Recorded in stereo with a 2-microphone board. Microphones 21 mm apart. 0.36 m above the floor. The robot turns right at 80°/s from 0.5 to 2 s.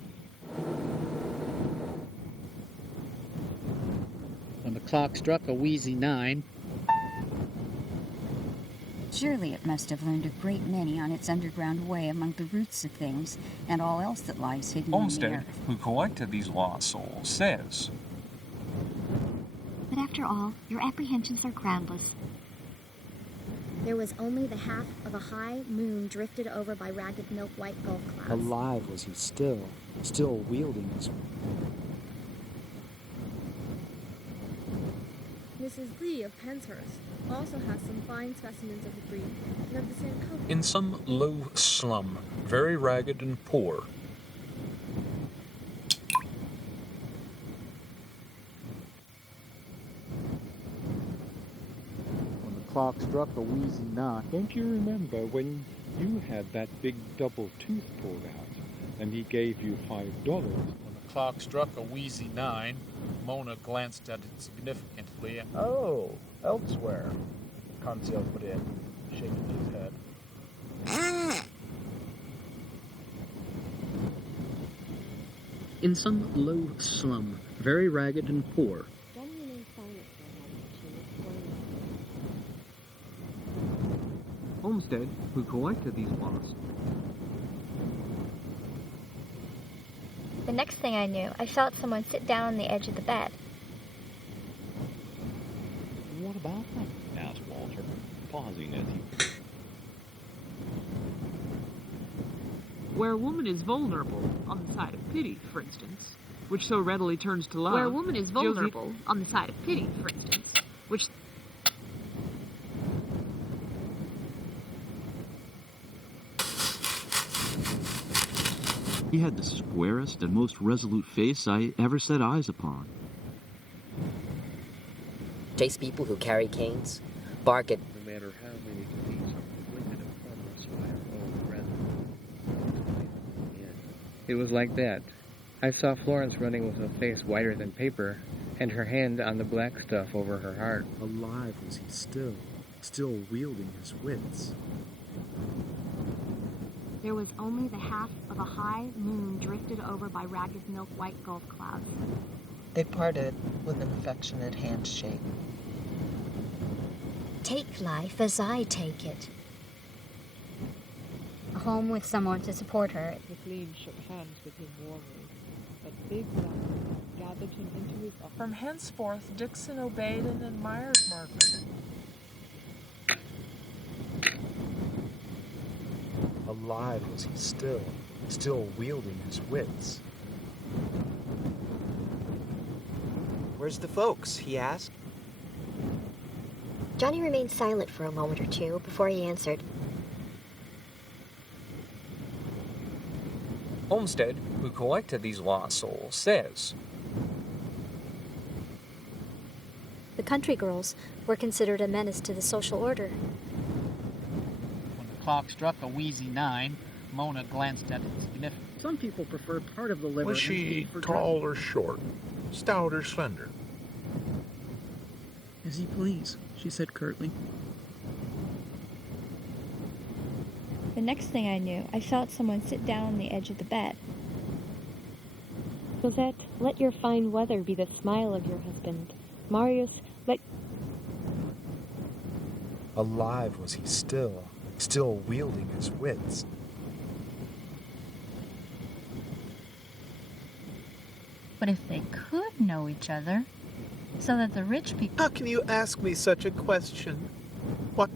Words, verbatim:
When the clock struck a wheezy nine. Surely it must have learned a great many on its underground way among the roots of things and all else that lies hidden Olmsted, in the earth. Who collected these lost souls, says, "But after all, your apprehensions are groundless. There was only the half of a high moon drifted over by ragged milk-white gulf clouds. Alive was he still, still wielding his... Missus Lee of Penshurst also has some fine specimens of the breed and of the same color. In some low slum, very ragged and poor. When the clock struck a wheezy nine. Don't you remember when you had that big double tooth pulled out and he gave you five dollars? When the clock struck a wheezy nine, Mona glanced at it significantly. Oh, elsewhere, Conseil put in, shaking his head. In some low slum, very ragged and poor. Olmsted, who collected these lost. The next thing I knew, I felt someone sit down on the edge of the bed. What about them? Asked Walter, pausing as he... Where a woman is vulnerable, on the side of pity, for instance, which so readily turns to love... Where a woman is vulnerable, Josie... on the side of pity, for instance, which... He had the squarest and most resolute face I ever set eyes upon. Chase people who carry canes, bark at... No matter how many defeats are inflicted upon us by our own brethren. It was like that. I saw Florence running with a face whiter than paper, and her hand on the black stuff over her heart. Alive was he still, still wielding his wits. There was only the half of a high moon drifted over by ragged milk-white gulf clouds. They parted with an affectionate handshake. Take life as I take it. A home with someone to support her. McLean shook hands with him warmly, but Big John gathered him into his office. From henceforth, Dixon obeyed and admired Margaret. Alive was he still, still wielding his wits. Where's the folks? He asked. Johnny remained silent for a moment or two before he answered. Olmsted, who collected these lost souls, says, the country girls were considered a menace to the social order. When the clock struck a wheezy nine, Mona glanced at it significantly. Some people prefer part of the liver. Was she tall or short, stout or slender? As you please, she said curtly. The next thing I knew, I felt someone sit down on the edge of the bed. Cosette, let your fine weather be the smile of your husband. Marius, let... Alive was he still, still wielding his wits. But if they could know each other, so that the rich people... How can you ask me such a question? What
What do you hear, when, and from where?
4.6 s a man speaking: 40° right (ahead or behind)
6.9 s a piano: 30° left (ahead or behind)
9.1 s a woman speaking: 5° right (ahead or behind)
14.9 s a man speaking: 25° right (ahead or behind)
19.9 s a woman speaking: 50° left (ahead or behind)
23.9 s a woman speaking: 5° left (ahead or behind)
28.3 s a man speaking: 20° left (ahead or behind)
35.6 s a woman speaking: 20° right (ahead or behind)
40.5 s a man speaking: 20° left (ahead or behind)
45.9 s dripping: 5° right (ahead or behind)
52.4 s a man speaking: 5° right (ahead or behind)
54.3 s a man speaking: 65° right (ahead or behind)
60.8 s a man speaking: 15° right (ahead or behind)
65.5 s a man speaking: 50° left (ahead or behind)
70.8 s a squeak: 25° left (ahead or behind)
75.8 s a man speaking: 40° right (ahead or behind)
79.1 s a woman speaking: 65° left (ahead or behind)
84.6 s a man speaking: 60° left (ahead or behind)
90.5 s a woman speaking: 45° left (ahead or behind)
96.1 s a man speaking: 50° right (ahead or behind)
99.1 s dripping: 5° right (ahead or behind)
103.0 s a woman speaking: 50° right (ahead or behind)
107.7 s a woman speaking: 55° left (ahead or behind)
110.1 s tearing paper: 65° right (ahead or behind)
116.4 s chopping: 20° right (ahead or behind)
119.1 s a man speaking: 45° right (ahead or behind)
125.6 s a man speaking: 20° right (ahead or behind)
127.9 s a man speaking: 70° right (ahead or behind)
134.3 s a man speaking: 80° right
141.0 s a man speaking: 5° left (ahead or behind)
147.0 s a woman speaking: 65° left (ahead or behind)
152.8 s a woman speaking: 45° right (ahead or behind)
157.4 s a woman speaking: 25° left (ahead or behind)
161.5 s a woman speaking: 35° left (ahead or behind)
163.3 s a woman speaking: 80° right
168.4 s a woman speaking: 20° right (ahead or behind)
170.9 s tapping: 5° left (ahead or behind)
173.1 s a camera shutter: 80° right
176.5 s a man speaking: 35° left (ahead or behind)
183.6 s a man speaking: 5° right (ahead or behind)
187.0 s a woman speaking: 35° left (ahead or behind)
193.9 s a man speaking: 20° right (ahead or behind)
200.2 s a woman speaking: 15° left (ahead or behind)
205.0 s a man speaking: 55° left (ahead or behind)
208.8 s a man speaking: 60° left (ahead or behind)
210.2 s a man speaking: 25° right (ahead or behind)
215.6 s a woman speaking: 25° right (ahead or behind)
221.0 s a woman speaking: 30° left (ahead or behind)
226.0 s a woman speaking: 85° right
233.0 s a man speaking: 15° left (ahead or behind)
241.6 s a woman speaking: 40° left (ahead or behind)
245.2 s a man speaking: 5° right (ahead or behind)